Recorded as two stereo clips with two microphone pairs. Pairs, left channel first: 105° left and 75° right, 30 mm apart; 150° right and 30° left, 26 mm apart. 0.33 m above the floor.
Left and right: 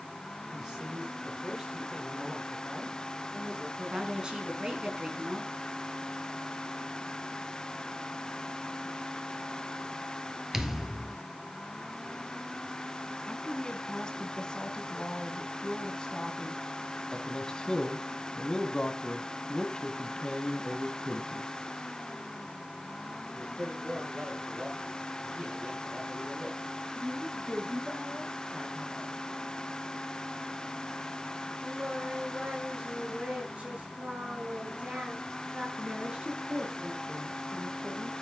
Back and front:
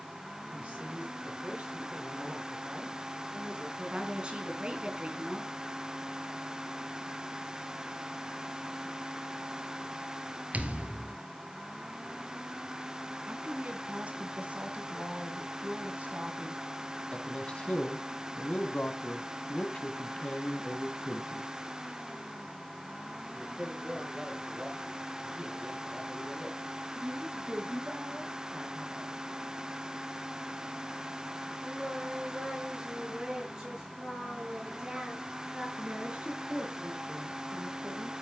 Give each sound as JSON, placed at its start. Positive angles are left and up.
{"t": 0.5, "sound": "a man speaking", "azimuth_deg": 0, "distance_m": 8.0}
{"t": 3.8, "sound": "a woman speaking", "azimuth_deg": -15, "distance_m": 3.5}
{"t": 10.5, "sound": "a thud", "azimuth_deg": 5, "distance_m": 1.8}
{"t": 13.3, "sound": "a woman speaking", "azimuth_deg": 45, "distance_m": 2.5}
{"t": 17.1, "sound": "a man speaking", "azimuth_deg": 170, "distance_m": 2.0}
{"t": 23.3, "sound": "a man speaking", "azimuth_deg": -40, "distance_m": 8.0}
{"t": 26.9, "sound": "a woman speaking", "azimuth_deg": -5, "distance_m": 5.5}
{"t": 31.6, "sound": "singing", "azimuth_deg": -30, "distance_m": 8.0}
{"t": 35.8, "sound": "a woman speaking", "azimuth_deg": -20, "distance_m": 5.5}